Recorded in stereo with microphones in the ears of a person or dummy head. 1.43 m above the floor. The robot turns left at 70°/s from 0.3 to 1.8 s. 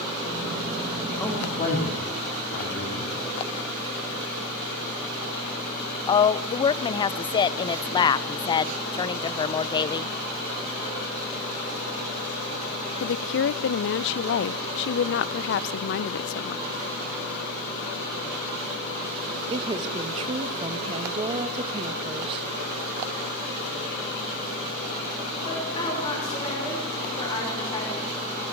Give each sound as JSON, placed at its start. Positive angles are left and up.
{"t": 1.2, "sound": "a man speaking", "side_deg": 15, "distance_m": 5.5}
{"t": 6.1, "sound": "a woman speaking", "side_deg": 30, "distance_m": 0.6}
{"t": 13.0, "sound": "a woman speaking", "side_deg": 60, "distance_m": 0.6}
{"t": 19.5, "sound": "a woman speaking", "side_deg": -30, "distance_m": 1.1}
{"t": 25.4, "sound": "a woman speaking", "side_deg": 25, "distance_m": 6.0}